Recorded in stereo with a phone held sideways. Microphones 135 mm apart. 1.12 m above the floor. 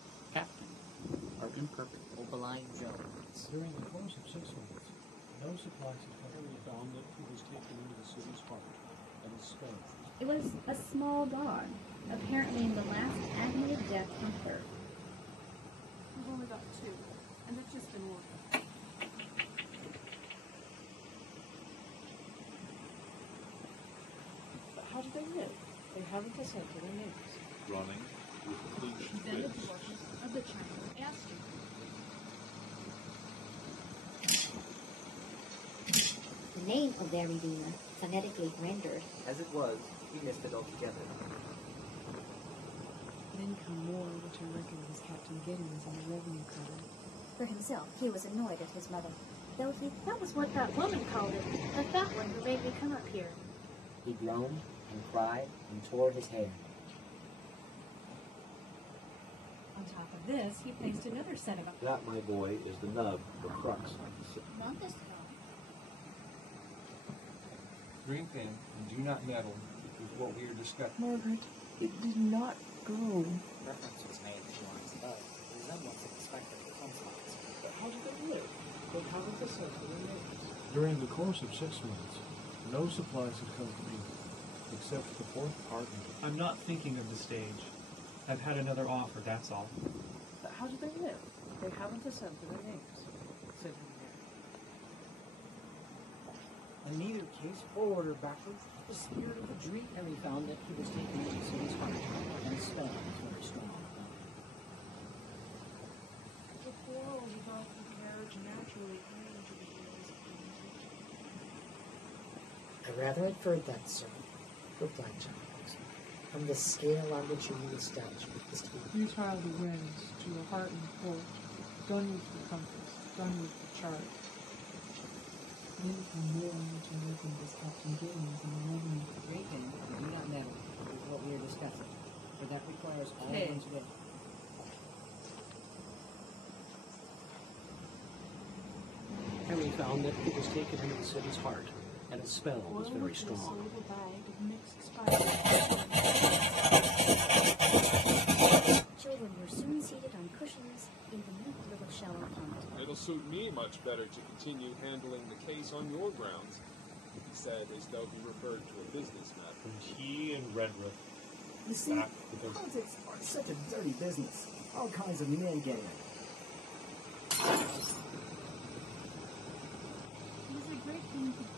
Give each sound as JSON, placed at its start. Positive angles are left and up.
{"t": 0.3, "sound": "a man speaking", "side_deg": -40, "distance_m": 0.6}
{"t": 2.2, "sound": "a man speaking", "side_deg": -30, "distance_m": 0.6}
{"t": 3.5, "sound": "a man speaking", "side_deg": 50, "distance_m": 1.1}
{"t": 6.3, "sound": "a man speaking", "side_deg": -40, "distance_m": 1.3}
{"t": 10.2, "sound": "a woman speaking", "side_deg": -45, "distance_m": 0.6}
{"t": 16.1, "sound": "a woman speaking", "side_deg": -25, "distance_m": 1.2}
{"t": 18.5, "sound": "a crack", "side_deg": 30, "distance_m": 0.9}
{"t": 24.8, "sound": "a woman speaking", "side_deg": 50, "distance_m": 0.7}
{"t": 27.7, "sound": "a man speaking", "side_deg": 60, "distance_m": 0.6}
{"t": 29.1, "sound": "a woman speaking", "side_deg": -70, "distance_m": 1.5}
{"t": 34.2, "sound": "dripping", "side_deg": -75, "distance_m": 0.6}
{"t": 36.5, "sound": "a woman speaking", "side_deg": 75, "distance_m": 0.8}
{"t": 39.2, "sound": "a man speaking", "side_deg": 20, "distance_m": 0.8}
{"t": 43.3, "sound": "a woman speaking", "side_deg": 5, "distance_m": 0.5}
{"t": 47.4, "sound": "a woman speaking", "side_deg": 25, "distance_m": 0.7}
{"t": 50.1, "sound": "a woman speaking", "side_deg": 15, "distance_m": 1.0}
{"t": 54.0, "sound": "a man speaking", "side_deg": -30, "distance_m": 1.1}
{"t": 59.8, "sound": "a woman speaking", "side_deg": -80, "distance_m": 1.1}
{"t": 61.8, "sound": "a man speaking", "side_deg": -45, "distance_m": 1.0}
{"t": 64.5, "sound": "a woman speaking", "side_deg": -70, "distance_m": 0.9}
{"t": 68.0, "sound": "a man speaking", "side_deg": -65, "distance_m": 1.3}
{"t": 71.0, "sound": "a woman speaking", "side_deg": -25, "distance_m": 0.6}
{"t": 73.7, "sound": "a man speaking", "side_deg": 25, "distance_m": 0.9}
{"t": 77.6, "sound": "a woman speaking", "side_deg": -55, "distance_m": 1.1}
{"t": 80.7, "sound": "a man speaking", "side_deg": -5, "distance_m": 0.9}
{"t": 86.2, "sound": "a man speaking", "side_deg": -65, "distance_m": 1.5}
{"t": 90.4, "sound": "a woman speaking", "side_deg": 10, "distance_m": 0.8}
{"t": 96.8, "sound": "a man speaking", "side_deg": 45, "distance_m": 1.0}
{"t": 100.0, "sound": "a man speaking", "side_deg": 45, "distance_m": 0.9}
{"t": 106.6, "sound": "a woman speaking", "side_deg": 60, "distance_m": 1.0}
{"t": 112.8, "sound": "a man speaking", "side_deg": 25, "distance_m": 1.0}
{"t": 118.9, "sound": "a woman speaking", "side_deg": 25, "distance_m": 1.2}
{"t": 125.8, "sound": "a woman speaking", "side_deg": -30, "distance_m": 0.9}
{"t": 129.3, "sound": "a man speaking", "side_deg": -55, "distance_m": 0.7}
{"t": 133.2, "sound": "a woman speaking", "side_deg": 15, "distance_m": 1.4}
{"t": 139.5, "sound": "a man speaking", "side_deg": -5, "distance_m": 0.7}
{"t": 142.7, "sound": "a woman speaking", "side_deg": 35, "distance_m": 1.1}
{"t": 145.1, "sound": "writing", "side_deg": -50, "distance_m": 0.8}
{"t": 148.9, "sound": "a woman speaking", "side_deg": 5, "distance_m": 0.6}
{"t": 152.8, "sound": "a man speaking", "side_deg": 45, "distance_m": 0.6}
{"t": 159.6, "sound": "a man speaking", "side_deg": -55, "distance_m": 1.1}
{"t": 161.7, "sound": "a man speaking", "side_deg": -20, "distance_m": 0.7}
{"t": 167.3, "sound": "breaking glass", "side_deg": -40, "distance_m": 1.3}
{"t": 170.5, "sound": "a woman speaking", "side_deg": -20, "distance_m": 1.2}